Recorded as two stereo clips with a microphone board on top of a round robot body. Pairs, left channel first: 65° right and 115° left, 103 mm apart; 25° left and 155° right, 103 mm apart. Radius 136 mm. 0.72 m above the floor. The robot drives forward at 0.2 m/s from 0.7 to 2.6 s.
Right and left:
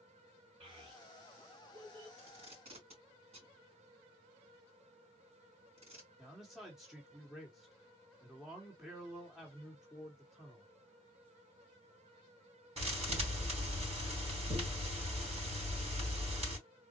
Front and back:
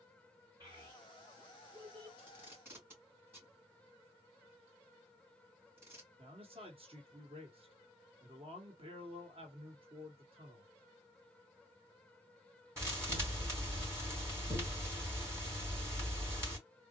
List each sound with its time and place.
0.6 s a child speaking: 150° left, 2.5 m; by 2.1 s 155° left, 2.5 m
2.2 s tape being pulled: 130° left, 2.5 m; by 6.1 s 135° left, 2.5 m
6.2 s a man speaking: 160° right, 1.2 m
12.8 s a thud: 135° left, 2.5 m